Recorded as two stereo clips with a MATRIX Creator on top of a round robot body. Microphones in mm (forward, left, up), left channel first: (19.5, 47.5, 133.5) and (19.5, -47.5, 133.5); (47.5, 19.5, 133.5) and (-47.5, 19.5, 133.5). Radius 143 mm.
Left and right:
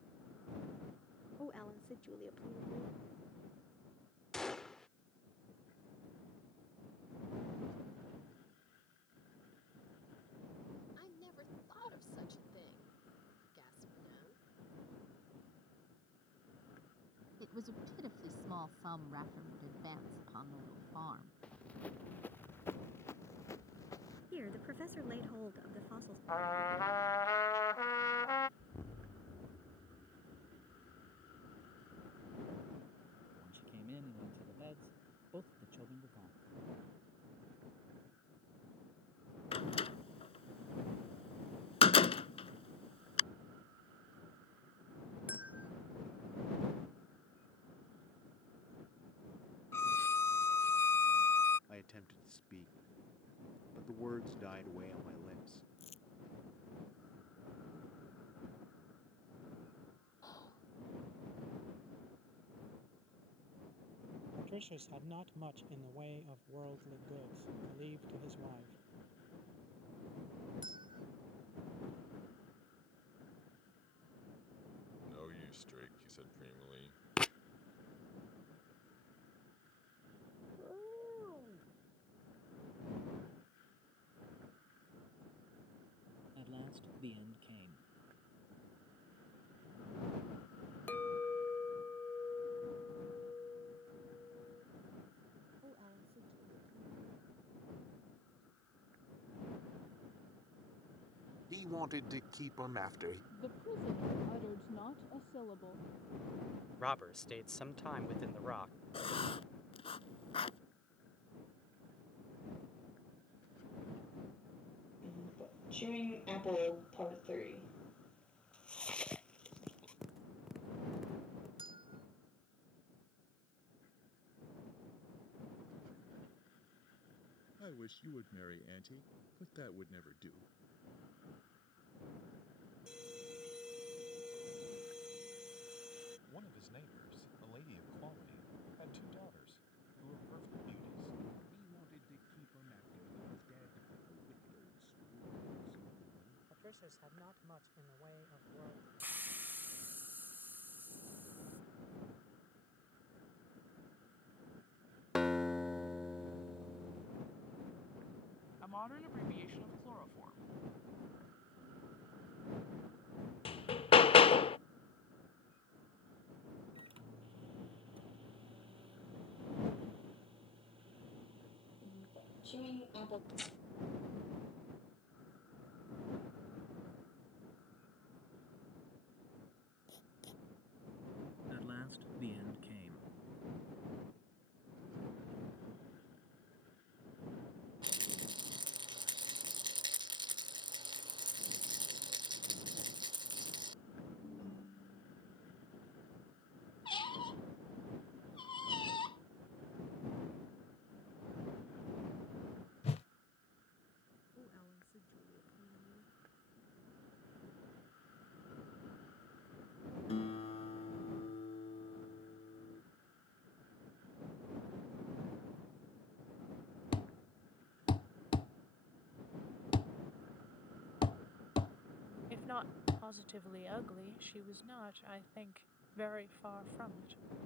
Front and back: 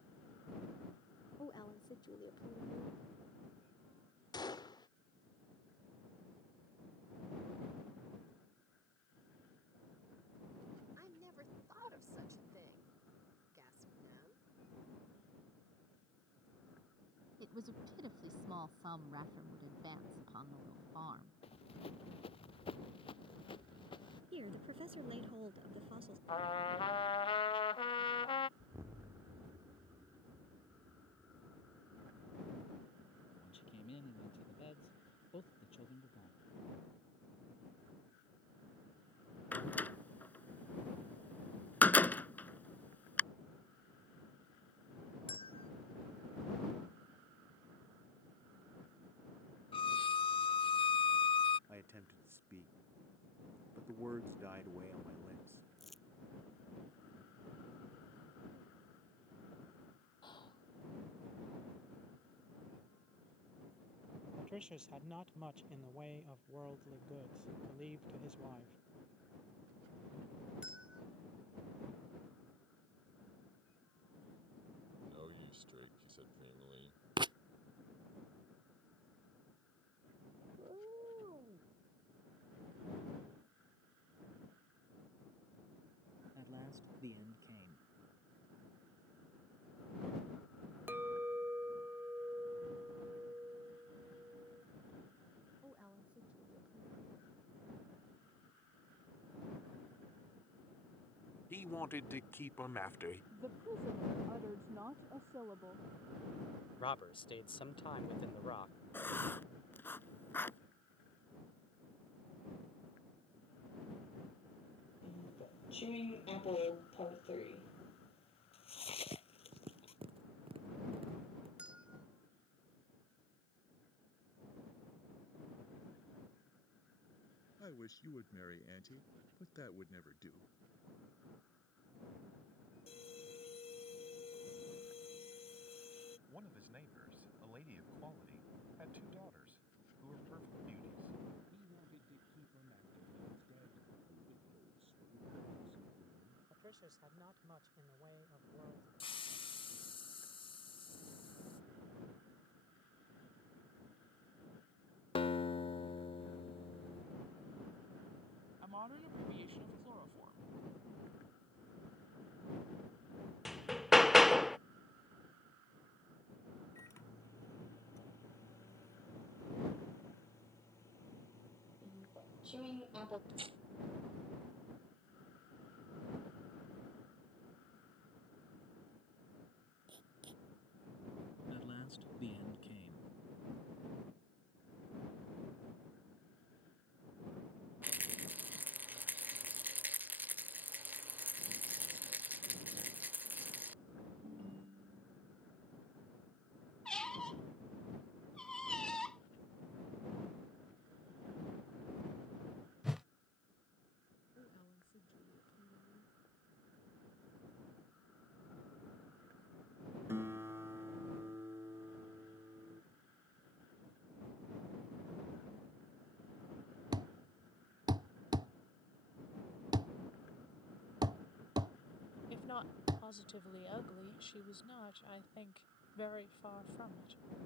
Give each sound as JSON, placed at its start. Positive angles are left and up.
{"t": 1.4, "sound": "a woman speaking", "azimuth_deg": 15}
{"t": 4.3, "sound": "a gunshot", "azimuth_deg": 10}
{"t": 11.0, "sound": "a woman speaking", "azimuth_deg": 130}
{"t": 17.4, "sound": "a woman speaking", "azimuth_deg": -135}
{"t": 21.4, "sound": "running footsteps", "azimuth_deg": 15}
{"t": 24.3, "sound": "a woman speaking", "azimuth_deg": -160}
{"t": 26.3, "sound": "a trumpet", "azimuth_deg": 35}
{"t": 28.6, "sound": "an explosion", "azimuth_deg": 140}
{"t": 33.4, "sound": "a man speaking", "azimuth_deg": -20}
{"t": 39.5, "sound": "a door slam", "azimuth_deg": 70}
{"t": 45.3, "sound": "a bell", "azimuth_deg": -15}
{"t": 49.7, "sound": "a violin", "azimuth_deg": 25}
{"t": 51.7, "sound": "a man speaking", "azimuth_deg": 160}
{"t": 55.8, "sound": "crumpling", "azimuth_deg": 90}
{"t": 60.2, "sound": "whispering", "azimuth_deg": 40}
{"t": 64.4, "sound": "a man speaking", "azimuth_deg": -100}
{"t": 70.6, "sound": "a bell", "azimuth_deg": -105}
{"t": 75.1, "sound": "a man speaking", "azimuth_deg": 175}
{"t": 77.2, "sound": "writing", "azimuth_deg": 170}
{"t": 80.6, "sound": "a cat meowing", "azimuth_deg": -165}
{"t": 86.3, "sound": "a man speaking", "azimuth_deg": -120}
{"t": 90.9, "sound": "a clink", "azimuth_deg": 140}
{"t": 95.6, "sound": "a woman speaking", "azimuth_deg": -100}
{"t": 101.5, "sound": "a man speaking", "azimuth_deg": -60}
{"t": 103.3, "sound": "a woman speaking", "azimuth_deg": 115}
{"t": 106.8, "sound": "a man speaking", "azimuth_deg": 10}
{"t": 108.9, "sound": "writing", "azimuth_deg": 70}
{"t": 115.0, "sound": "chewing", "azimuth_deg": 15}
{"t": 119.1, "sound": "tapping", "azimuth_deg": -175}
{"t": 121.6, "sound": "a bell", "azimuth_deg": -105}
{"t": 127.6, "sound": "a man speaking", "azimuth_deg": 50}
{"t": 132.9, "sound": "an alarm", "azimuth_deg": -5}
{"t": 136.3, "sound": "a man speaking", "azimuth_deg": 105}
{"t": 141.5, "sound": "a man speaking", "azimuth_deg": 180}
{"t": 146.5, "sound": "a man speaking", "azimuth_deg": -140}
{"t": 149.0, "sound": "a hiss", "azimuth_deg": -20}
{"t": 155.2, "sound": "a guitar", "azimuth_deg": -5}
{"t": 158.6, "sound": "a woman speaking", "azimuth_deg": 170}
{"t": 163.4, "sound": "hammering", "azimuth_deg": 95}
{"t": 166.8, "sound": "a microwave", "azimuth_deg": -60}
{"t": 171.8, "sound": "chewing", "azimuth_deg": 100}
{"t": 173.3, "sound": "tearing paper", "azimuth_deg": 180}
{"t": 179.9, "sound": "writing", "azimuth_deg": 145}
{"t": 181.5, "sound": "a man speaking", "azimuth_deg": -20}
{"t": 187.8, "sound": "a rattle", "azimuth_deg": -110}
{"t": 194.2, "sound": "a ringtone", "azimuth_deg": 155}
{"t": 196.8, "sound": "a squeak", "azimuth_deg": 80}
{"t": 202.8, "sound": "a whoosh", "azimuth_deg": 95}
{"t": 204.3, "sound": "a woman speaking", "azimuth_deg": 25}
{"t": 210.1, "sound": "a guitar", "azimuth_deg": 115}
{"t": 216.9, "sound": "a thud", "azimuth_deg": 130}
{"t": 222.3, "sound": "a woman speaking", "azimuth_deg": -15}